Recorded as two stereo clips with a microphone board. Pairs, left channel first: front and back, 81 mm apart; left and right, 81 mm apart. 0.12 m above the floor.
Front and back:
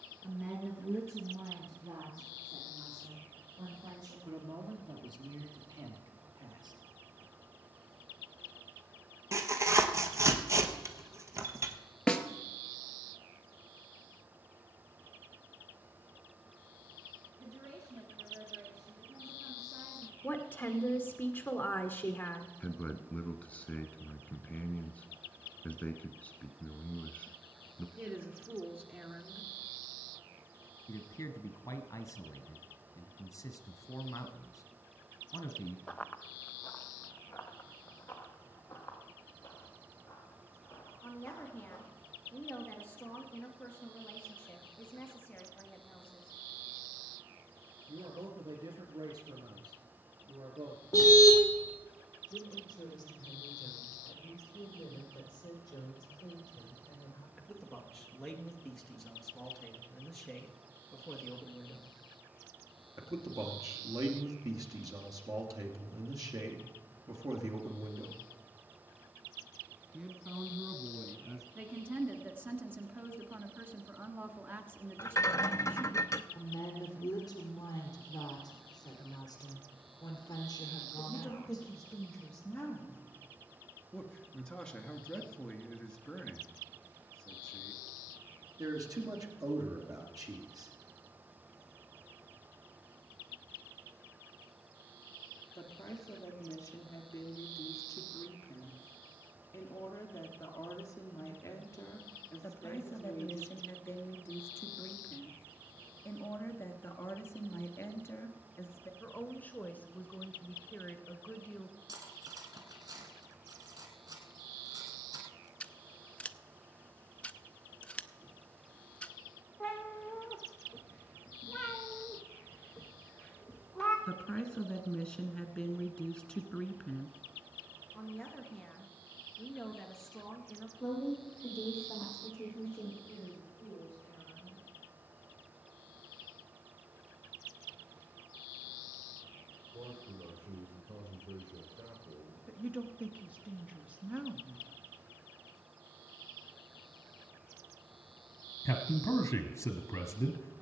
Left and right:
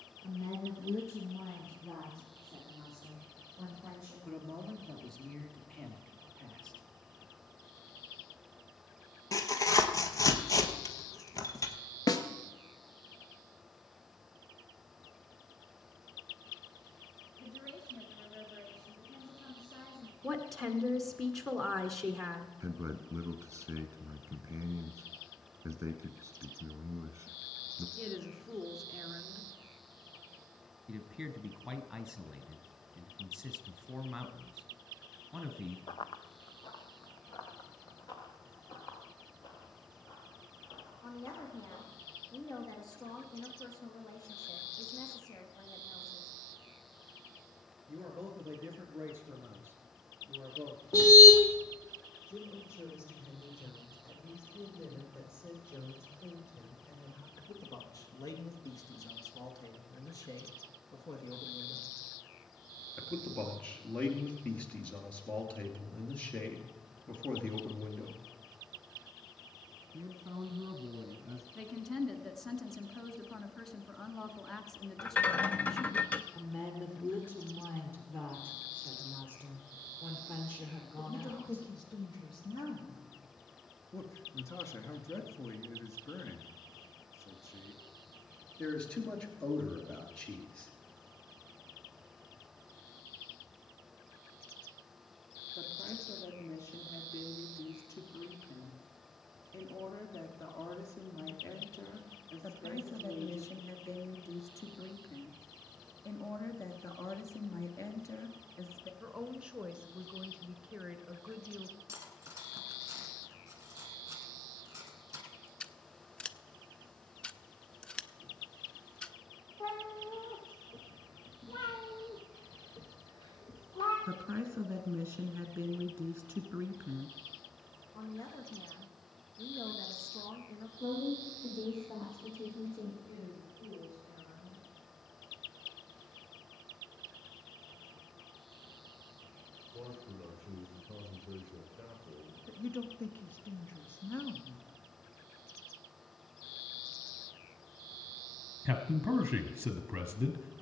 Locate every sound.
0.2 s a woman speaking: 100° left, 2.5 m; by 4.2 s 165° right, 5.5 m
4.2 s a man speaking: 175° left, 3 m
9.3 s tearing paper: 130° left, 1.2 m
12.1 s a snare drum: 80° left, 1.2 m
17.4 s a woman speaking: 175° left, 2.5 m
20.2 s a woman speaking: 5° left, 1.2 m
22.6 s a man speaking: 60° right, 1.2 m
28.0 s a woman speaking: 170° right, 1.5 m
30.9 s a man speaking: 10° right, 1.5 m
35.9 s running footsteps: 80° left, 0.7 m; by 41.8 s 55° left, 6.5 m
41.0 s a woman speaking: 70° left, 3 m
47.9 s a man speaking: 155° right, 5 m
50.9 s a car horn: 45° left, 2.5 m
52.3 s a woman speaking: 35° left, 4.5 m
57.4 s a man speaking: 85° left, 2.5 m
63.0 s a man speaking: 160° left, 2.5 m
69.9 s a man speaking: 110° right, 1.3 m
71.5 s a woman speaking: 170° left, 1.4 m
75.0 s a rattle: 30° left, 0.7 m
76.3 s a woman speaking: 30° left, 2.5 m
81.0 s a woman speaking: 80° left, 4 m
83.9 s a man speaking: 75° left, 1.7 m
88.6 s a man speaking: 165° left, 2.5 m
95.5 s a woman speaking: 45° left, 2.5 m
102.4 s a woman speaking: 55° left, 1.8 m
109.0 s a woman speaking: 30° right, 1.1 m
111.9 s cutlery clinking: 145° right, 2.5 m
115.6 s scissors: 35° left, 0.5 m
119.6 s a cat meowing: 80° left, 3 m
124.1 s a woman speaking: 65° right, 1.5 m
127.9 s a woman speaking: 85° left, 2.5 m
130.8 s a woman speaking: 75° left, 7.5 m
133.1 s a woman speaking: 70° left, 8 m
139.7 s a man speaking: 175° right, 4 m
142.5 s a woman speaking: 125° left, 1.4 m
148.7 s a man speaking: 20° right, 1.3 m